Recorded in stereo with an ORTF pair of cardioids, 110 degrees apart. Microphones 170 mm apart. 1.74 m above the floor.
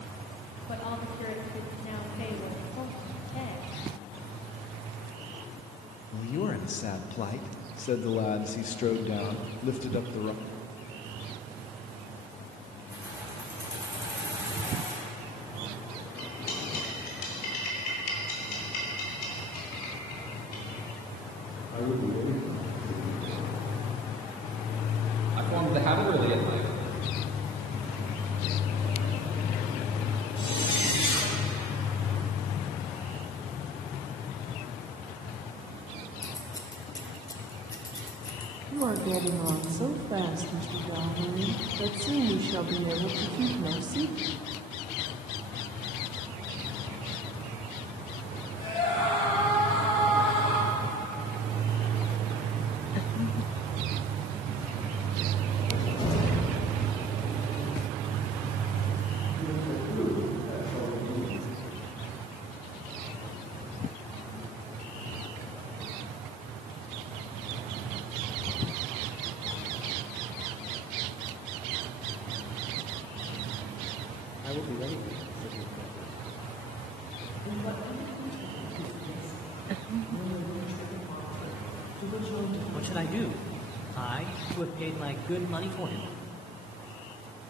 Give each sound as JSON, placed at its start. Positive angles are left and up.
{"t": 0.7, "sound": "a woman speaking", "azimuth_deg": 40, "distance_m": 1.0}
{"t": 6.1, "sound": "a man speaking", "azimuth_deg": 50, "distance_m": 0.6}
{"t": 12.9, "sound": "keys jangling", "azimuth_deg": -15, "distance_m": 4.0}
{"t": 16.2, "sound": "cutlery clinking", "azimuth_deg": 65, "distance_m": 3.0}
{"t": 21.7, "sound": "a man speaking", "azimuth_deg": 40, "distance_m": 1.4}
{"t": 25.4, "sound": "a man speaking", "azimuth_deg": -45, "distance_m": 1.3}
{"t": 30.4, "sound": "a zipper", "azimuth_deg": 30, "distance_m": 1.6}
{"t": 36.2, "sound": "scissors", "azimuth_deg": 20, "distance_m": 1.2}
{"t": 38.7, "sound": "a woman speaking", "azimuth_deg": -25, "distance_m": 0.7}
{"t": 48.6, "sound": "a scream", "azimuth_deg": 40, "distance_m": 3.5}
{"t": 55.7, "sound": "a cupboard door", "azimuth_deg": 25, "distance_m": 1.1}
{"t": 59.4, "sound": "a man speaking", "azimuth_deg": 5, "distance_m": 3.0}
{"t": 74.4, "sound": "a man speaking", "azimuth_deg": 10, "distance_m": 0.7}
{"t": 77.5, "sound": "a woman speaking", "azimuth_deg": 35, "distance_m": 1.6}
{"t": 82.7, "sound": "a man speaking", "azimuth_deg": 10, "distance_m": 0.7}